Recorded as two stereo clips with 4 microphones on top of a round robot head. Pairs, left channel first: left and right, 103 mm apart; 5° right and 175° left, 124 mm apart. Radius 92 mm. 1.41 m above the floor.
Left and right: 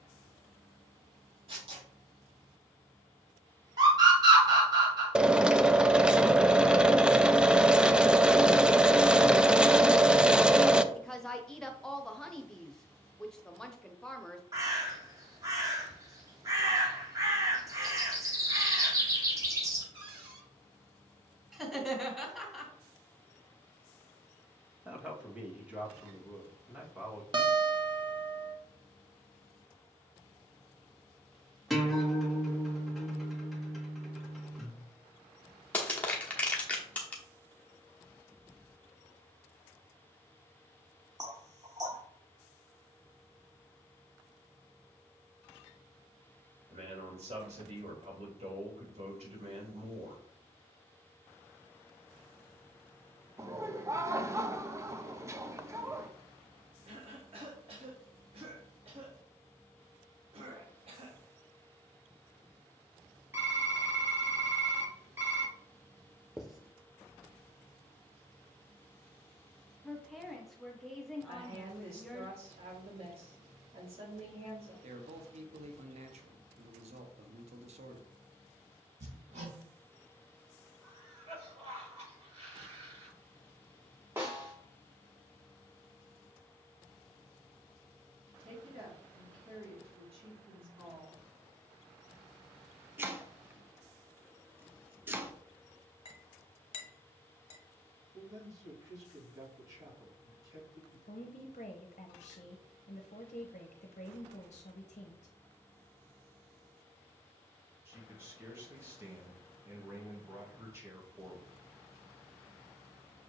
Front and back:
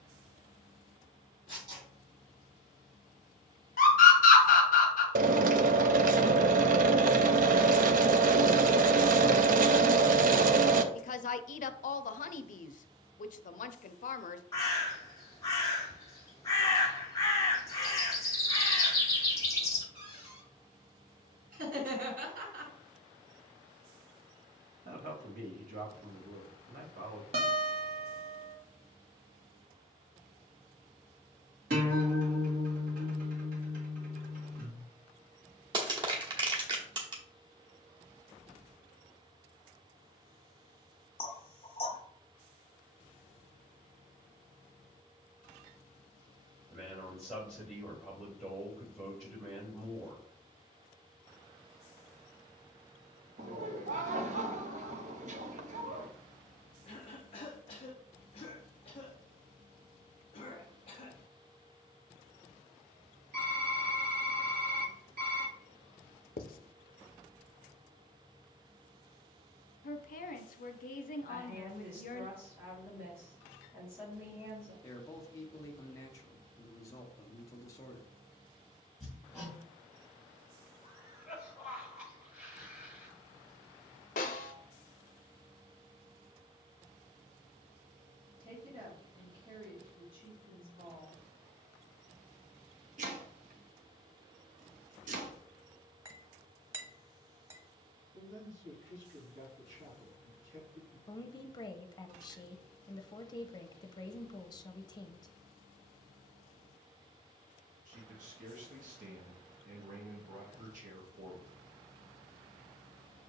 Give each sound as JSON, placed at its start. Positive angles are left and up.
{"t": 1.5, "sound": "tearing paper", "azimuth_deg": -115, "distance_m": 3.5}
{"t": 3.8, "sound": "a scream", "azimuth_deg": -30, "distance_m": 1.3}
{"t": 5.2, "sound": "a drill", "azimuth_deg": -170, "distance_m": 0.5}
{"t": 10.9, "sound": "a woman speaking", "azimuth_deg": 5, "distance_m": 0.6}
{"t": 14.5, "sound": "a bird", "azimuth_deg": -50, "distance_m": 0.7}
{"t": 19.9, "sound": "a cupboard door", "azimuth_deg": -120, "distance_m": 2.5}
{"t": 21.5, "sound": "laughter", "azimuth_deg": -175, "distance_m": 2.5}
{"t": 24.9, "sound": "a man speaking", "azimuth_deg": -165, "distance_m": 2.0}
{"t": 27.3, "sound": "a guitar", "azimuth_deg": -135, "distance_m": 1.2}
{"t": 31.7, "sound": "a guitar", "azimuth_deg": 180, "distance_m": 1.7}
{"t": 35.7, "sound": "crushing", "azimuth_deg": 155, "distance_m": 1.1}
{"t": 41.2, "sound": "knocking", "azimuth_deg": -35, "distance_m": 0.7}
{"t": 46.7, "sound": "a man speaking", "azimuth_deg": -95, "distance_m": 3.0}
{"t": 53.4, "sound": "laughter", "azimuth_deg": -150, "distance_m": 0.9}
{"t": 56.9, "sound": "a cough", "azimuth_deg": -55, "distance_m": 1.5}
{"t": 63.3, "sound": "typing on a keyboard", "azimuth_deg": -155, "distance_m": 2.5}
{"t": 66.4, "sound": "writing", "azimuth_deg": 0, "distance_m": 0.5}
{"t": 69.8, "sound": "a woman speaking", "azimuth_deg": 0, "distance_m": 0.8}
{"t": 71.3, "sound": "a woman speaking", "azimuth_deg": -110, "distance_m": 3.0}
{"t": 74.8, "sound": "a man speaking", "azimuth_deg": -75, "distance_m": 1.0}
{"t": 79.0, "sound": "hammering", "azimuth_deg": -100, "distance_m": 4.0}
{"t": 80.8, "sound": "a cough", "azimuth_deg": -105, "distance_m": 4.0}
{"t": 84.2, "sound": "a snare drum", "azimuth_deg": -10, "distance_m": 0.7}
{"t": 88.4, "sound": "a woman speaking", "azimuth_deg": -120, "distance_m": 3.5}
{"t": 93.0, "sound": "chopping", "azimuth_deg": -160, "distance_m": 0.9}
{"t": 96.0, "sound": "a clink", "azimuth_deg": 110, "distance_m": 1.0}
{"t": 98.1, "sound": "a man speaking", "azimuth_deg": -140, "distance_m": 4.0}
{"t": 101.1, "sound": "a woman speaking", "azimuth_deg": 50, "distance_m": 0.6}
{"t": 107.8, "sound": "a man speaking", "azimuth_deg": -155, "distance_m": 1.6}